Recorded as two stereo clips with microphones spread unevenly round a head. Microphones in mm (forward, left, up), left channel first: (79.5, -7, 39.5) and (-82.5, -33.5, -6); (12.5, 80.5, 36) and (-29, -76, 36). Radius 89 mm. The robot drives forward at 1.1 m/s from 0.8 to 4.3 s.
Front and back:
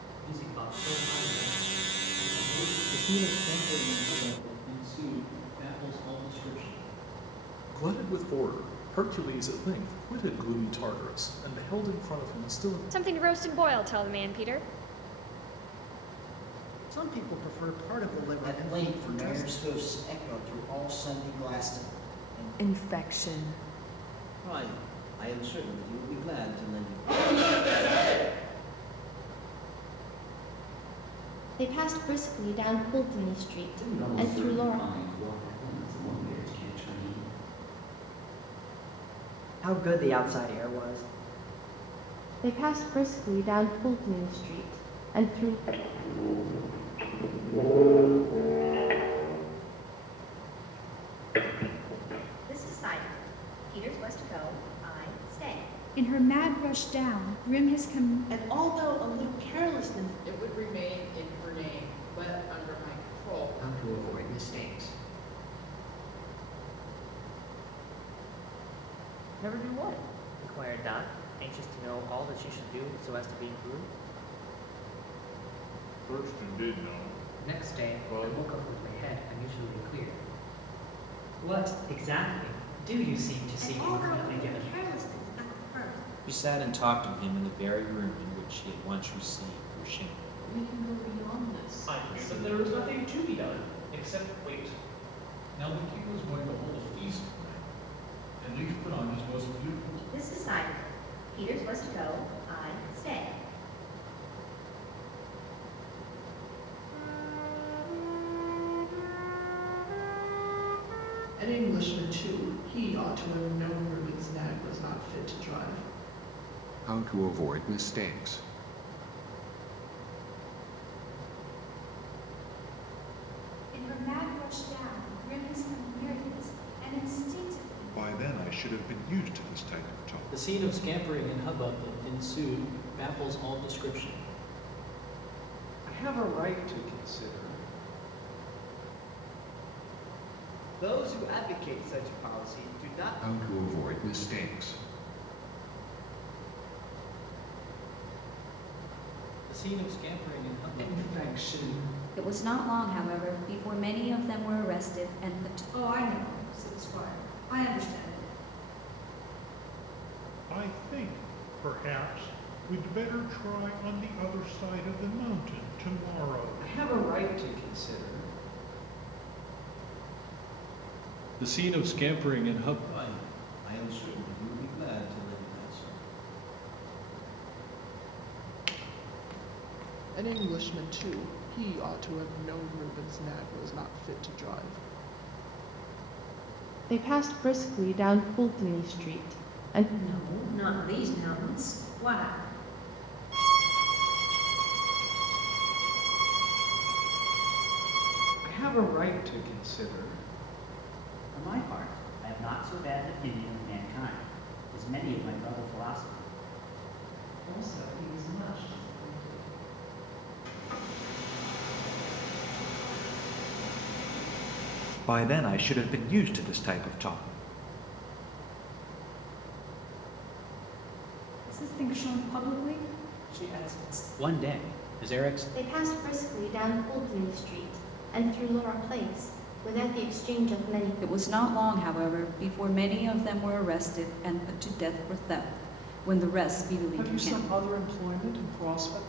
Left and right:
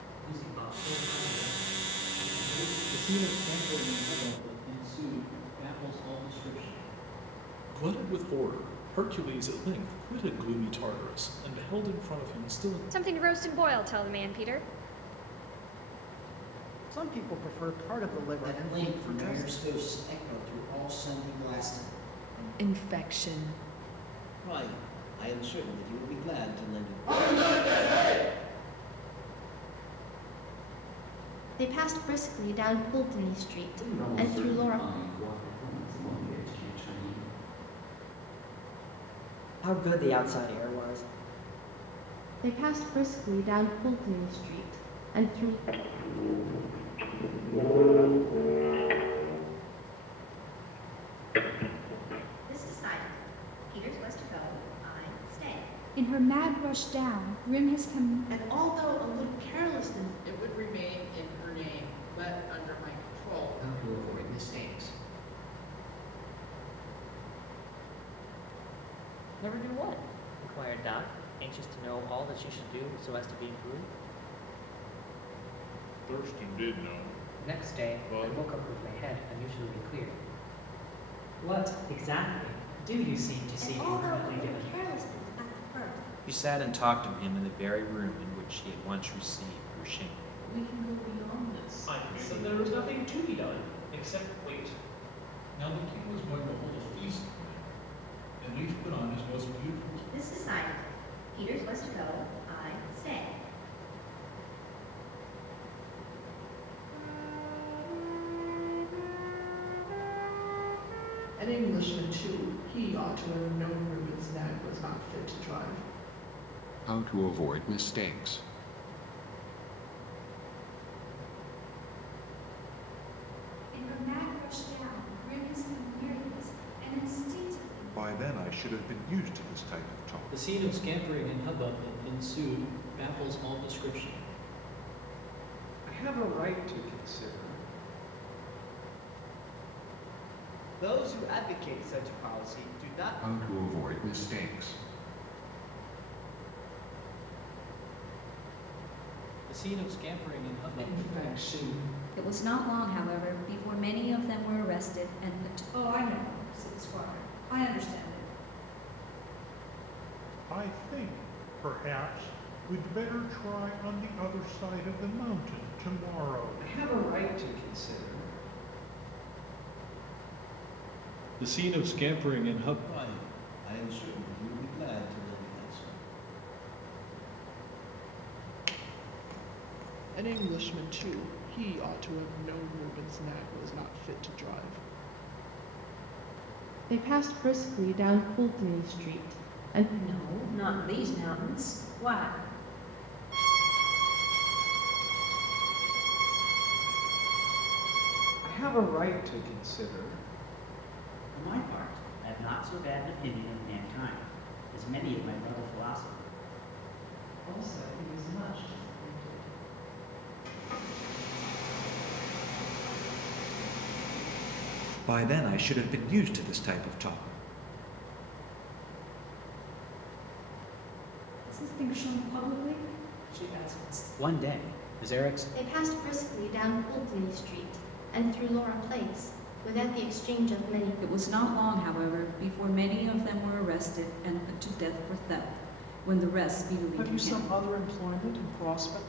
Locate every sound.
0.2 s a man speaking: 120° right, 4.5 m; by 2.8 s 140° right, 6 m
2.9 s a man speaking: 105° right, 1.1 m; by 6.8 s 155° right, 2 m
7.7 s a man speaking: 70° right, 1.1 m
12.9 s a woman speaking: 140° right, 0.5 m
16.9 s a man speaking: 5° right, 1.1 m
18.4 s a man speaking: 80° right, 3.5 m
22.6 s a woman speaking: 75° right, 0.7 m
24.4 s a man speaking: 120° left, 1.6 m
27.1 s a shout: 170° right, 3.5 m
31.6 s a woman speaking: 75° left, 1.2 m
33.8 s a man speaking: 155° left, 4 m
39.6 s a man speaking: 120° left, 1.2 m
42.4 s a woman speaking: 100° right, 0.7 m
45.7 s a squeak: 55° left, 1.2 m
52.5 s a woman speaking: 90° right, 3.5 m
56.0 s a woman speaking: 40° right, 0.5 m
58.3 s a woman speaking: 115° right, 2.0 m
60.2 s a woman speaking: 80° left, 2.5 m
63.6 s a man speaking: 60° right, 2.5 m
69.4 s a man speaking: 130° left, 1.0 m
76.1 s a man speaking: 90° left, 1.2 m
77.4 s a man speaking: 10° right, 2.5 m
81.4 s a man speaking: 150° left, 3.5 m
83.6 s a woman speaking: 10° left, 3.5 m
86.3 s a man speaking: 175° left, 1.1 m
90.4 s a woman speaking: 135° right, 5 m
91.9 s a woman speaking: 130° left, 5 m
95.6 s a man speaking: 125° left, 4 m
100.1 s a woman speaking: 120° right, 3 m
106.9 s a flute: 145° right, 0.7 m
111.4 s a woman speaking: straight behind, 5 m
116.9 s a man speaking: 130° left, 0.6 m
123.7 s a woman speaking: 80° right, 4 m
128.0 s a man speaking: 30° right, 1.1 m
130.3 s a man speaking: 65° right, 2.5 m
135.9 s a man speaking: 105° right, 2.5 m
140.8 s a man speaking: 55° left, 1.6 m
143.2 s a man speaking: 30° right, 1.8 m
149.5 s a man speaking: 15° right, 2 m
150.8 s a woman speaking: 160° right, 3.5 m
152.2 s a woman speaking: 100° left, 1.6 m
155.7 s a woman speaking: 155° right, 5.5 m
160.5 s a man speaking: 175° right, 0.9 m
166.6 s a man speaking: 135° right, 4 m
171.4 s a man speaking: 150° right, 1.0 m
172.9 s a man speaking: 30° left, 2.5 m
178.7 s a camera shutter: 155° right, 0.7 m
180.1 s a woman speaking: 130° right, 0.7 m
186.9 s a woman speaking: 90° right, 0.6 m
189.9 s a woman speaking: 10° right, 2.5 m
193.3 s a violin: 120° right, 0.9 m
198.4 s a man speaking: 5° left, 1.5 m
201.3 s a man speaking: 95° left, 2.5 m
207.4 s a woman speaking: 160° left, 5 m
210.4 s a hair dryer: 40° left, 1.2 m
215.1 s a man speaking: 80° right, 0.8 m
221.5 s a woman speaking: 80° right, 3 m
224.2 s a man speaking: 135° left, 0.9 m
225.6 s a woman speaking: 110° left, 2.5 m
231.0 s a woman speaking: 85° right, 1.6 m
237.0 s a woman speaking: 135° left, 1.3 m